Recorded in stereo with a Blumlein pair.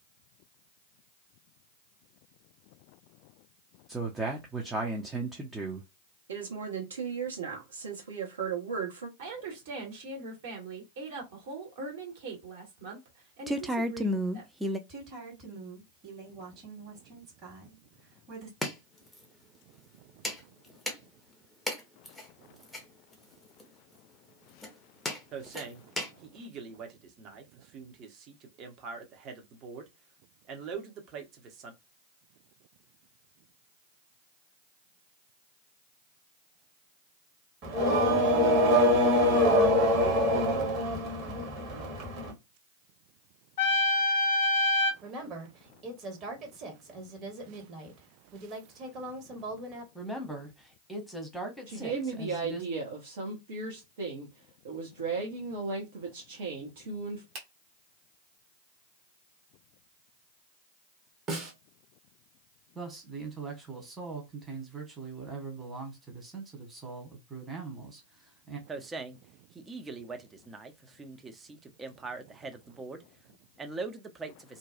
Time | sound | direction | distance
3.9 | a man speaking | 15° right | 0.6 m
6.3 | a woman speaking | 70° right | 1.2 m
9.2 | a woman speaking | 55° right | 1.5 m
13.5 | a woman speaking | 5° right | 0.5 m
14.9 | a woman speaking | 35° right | 1.5 m
18.6 | chopping | 10° left | 0.7 m
25.3 | a man speaking | 35° right | 0.8 m
37.6 | singing | 40° right | 1.3 m
43.6 | a trumpet | 60° left | 0.7 m
45.0 | a woman speaking | 35° right | 1.2 m
50.0 | a woman speaking | 5° left | 0.9 m
51.7 | a woman speaking | 55° right | 0.8 m
57.4 | a finger snap | 45° right | 1.1 m
61.3 | a snare drum | 25° right | 0.9 m
62.8 | a man speaking | 10° right | 1.1 m
68.7 | a man speaking | 15° right | 0.5 m